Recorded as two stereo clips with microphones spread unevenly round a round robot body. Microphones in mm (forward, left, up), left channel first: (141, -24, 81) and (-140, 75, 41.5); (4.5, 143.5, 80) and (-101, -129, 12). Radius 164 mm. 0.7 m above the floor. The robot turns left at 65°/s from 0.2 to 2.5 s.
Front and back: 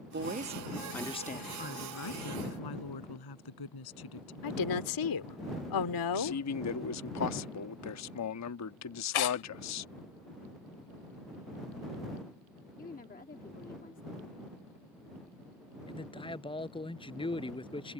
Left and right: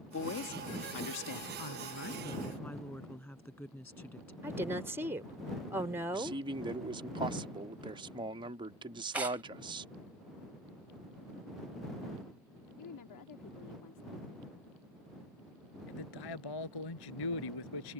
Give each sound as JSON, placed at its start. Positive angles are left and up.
{"t": 0.1, "sound": "a woman speaking", "azimuth_deg": 120}
{"t": 1.6, "sound": "a woman speaking", "azimuth_deg": 45}
{"t": 4.4, "sound": "a woman speaking", "azimuth_deg": -35}
{"t": 6.1, "sound": "a man speaking", "azimuth_deg": -50}
{"t": 9.1, "sound": "tearing paper", "azimuth_deg": -25}
{"t": 12.8, "sound": "a woman speaking", "azimuth_deg": 45}
{"t": 15.9, "sound": "a man speaking", "azimuth_deg": 55}